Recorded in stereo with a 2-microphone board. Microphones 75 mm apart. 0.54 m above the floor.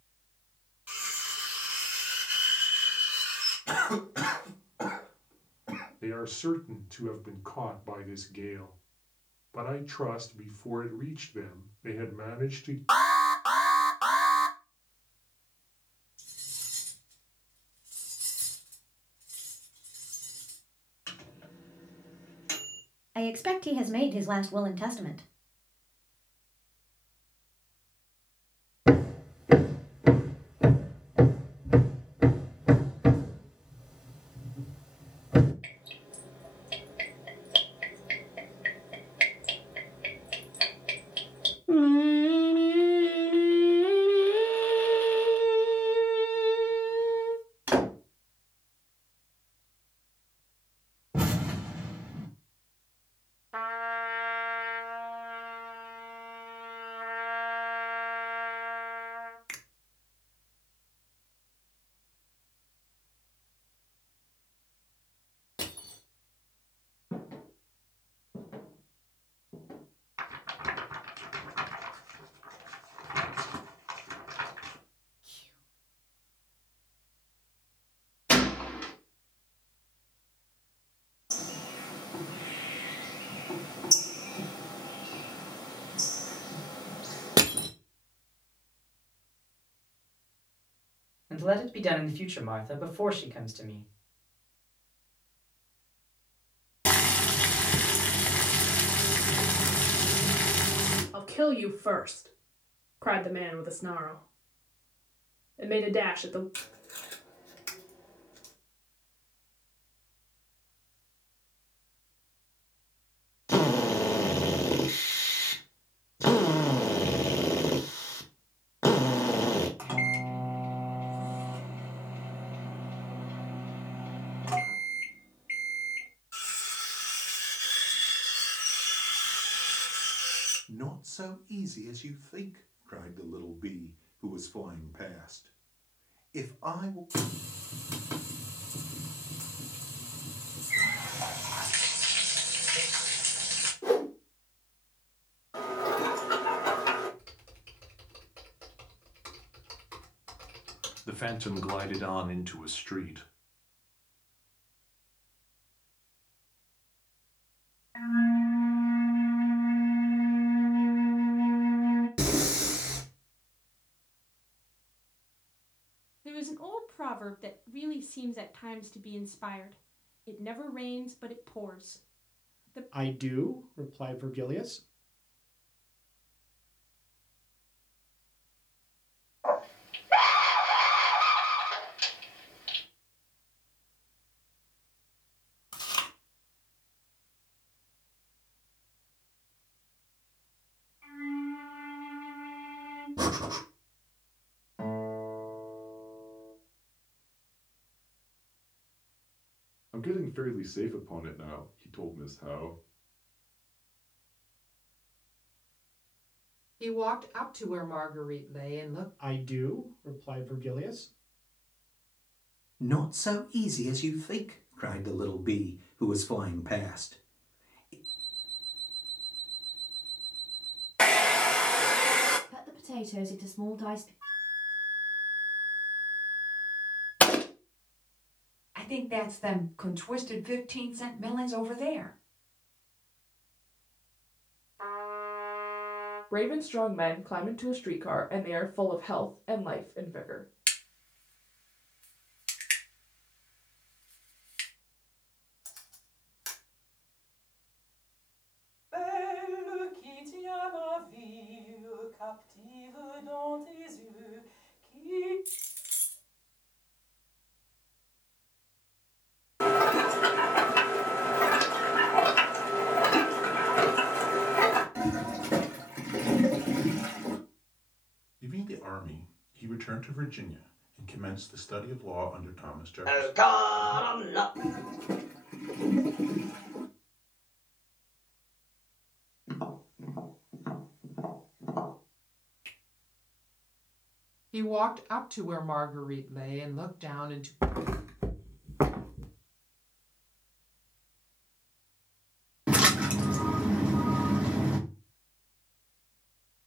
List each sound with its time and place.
0.9 s cutlery clinking: 20° right (ahead or behind), 1.7 m
3.7 s a cough: 15° left (ahead or behind), 2.5 m
6.0 s a man speaking: 15° left (ahead or behind), 1.2 m
12.9 s an alarm: 5° left (ahead or behind), 0.5 m
16.2 s cutlery clinking: 30° left (ahead or behind), 2 m
21.1 s a microwave: 40° left (ahead or behind), 1.9 m
23.1 s a woman speaking: 20° right (ahead or behind), 0.8 m
28.9 s hammering: 10° right (ahead or behind), 0.5 m
35.6 s dripping: 20° right (ahead or behind), 1.2 m
41.7 s singing: 25° left (ahead or behind), 0.6 m
47.7 s a door slam: 30° right (ahead or behind), 1.2 m
51.1 s an explosion: 10° right (ahead or behind), 2 m
53.5 s a trumpet: 15° right (ahead or behind), 0.6 m
59.5 s a finger snap: 5° left (ahead or behind), 0.6 m
65.6 s crushing: 80° left, 1.1 m
67.1 s footsteps: 40° left (ahead or behind), 1.9 m; by 69.8 s 55° left (ahead or behind), 1.0 m
70.2 s a rattle: 50° right (ahead or behind), 1.2 m
75.2 s whispering: 10° right (ahead or behind), 1.1 m
78.3 s a gunshot: 20° left (ahead or behind), 0.9 m
81.3 s a bird: 70° left (ahead or behind), 0.9 m
87.4 s crushing: 65° right (ahead or behind), 0.5 m
91.3 s a man speaking: 10° right (ahead or behind), 2 m
96.8 s boiling: 25° left (ahead or behind), 0.8 m
101.1 s a woman speaking: 45° right (ahead or behind), 1.3 m
106.5 s tape being pulled: 35° left (ahead or behind), 1.1 m
113.5 s a drill: 40° left (ahead or behind), 0.6 m
119.8 s a microwave: 30° right (ahead or behind), 0.9 m
126.3 s cutlery clinking: 40° left (ahead or behind), 1.9 m
130.7 s a man speaking: 45° right (ahead or behind), 0.9 m
137.1 s a running tap: 40° right (ahead or behind), 1.3 m
140.7 s a running tap: 35° right (ahead or behind), 0.7 m
143.8 s a whoosh: 40° left (ahead or behind), 1.4 m
145.5 s dishes clattering: 60° left (ahead or behind), 0.9 m
147.2 s typing on a keyboard: 25° right (ahead or behind), 1.8 m
151.1 s a man speaking: 15° left (ahead or behind), 0.8 m
157.9 s a flute: 55° left (ahead or behind), 0.5 m
162.2 s breathing: 15° right (ahead or behind), 1.5 m
166.2 s a woman speaking: 20° left (ahead or behind), 0.7 m
172.9 s a man speaking: centre (ahead or behind), 0.6 m
179.4 s a scream: 25° left (ahead or behind), 2.5 m
185.7 s chewing: 85° left, 0.5 m
191.0 s a flute: 20° right (ahead or behind), 1.9 m
193.2 s breathing: 65° right (ahead or behind), 0.8 m
194.8 s a guitar: 10° left (ahead or behind), 1.5 m
199.9 s a man speaking: 20° left (ahead or behind), 1.1 m
206.8 s a woman speaking: 15° right (ahead or behind), 2 m
209.2 s a man speaking: 5° left (ahead or behind), 2 m
212.8 s a man speaking: 40° left (ahead or behind), 1.0 m
218.0 s an alarm clock: 25° left (ahead or behind), 1.9 m
221.0 s a hair dryer: 15° left (ahead or behind), 0.5 m
222.5 s a woman speaking: 30° right (ahead or behind), 1.9 m
224.2 s a flute: 45° right (ahead or behind), 1.7 m
227.2 s an explosion: 20° left (ahead or behind), 0.6 m
228.8 s a woman speaking: 15° right (ahead or behind), 2.5 m
234.8 s a trumpet: 55° right (ahead or behind), 1.0 m
236.3 s a woman speaking: 35° left (ahead or behind), 0.7 m
240.7 s a crack: 15° left (ahead or behind), 1.0 m
245.7 s a camera shutter: 5° right (ahead or behind), 1.5 m
248.9 s dripping: 15° left (ahead or behind), 2.5 m
255.4 s keys jangling: 35° right (ahead or behind), 0.6 m
259.6 s dishes clattering: 35° left (ahead or behind), 0.9 m
264.9 s a toilet flushing: 35° right (ahead or behind), 1.6 m
268.4 s a man speaking: 15° left (ahead or behind), 1.8 m
273.1 s singing: 60° left (ahead or behind), 1.1 m
274.6 s a toilet flushing: 35° left (ahead or behind), 1.7 m
279.5 s tapping: 45° left (ahead or behind), 0.7 m
282.6 s a finger snap: 40° left (ahead or behind), 1.9 m
284.5 s a woman speaking: 20° right (ahead or behind), 0.9 m
287.6 s a thud: 40° right (ahead or behind), 0.6 m
292.7 s a splash: 20° right (ahead or behind), 0.8 m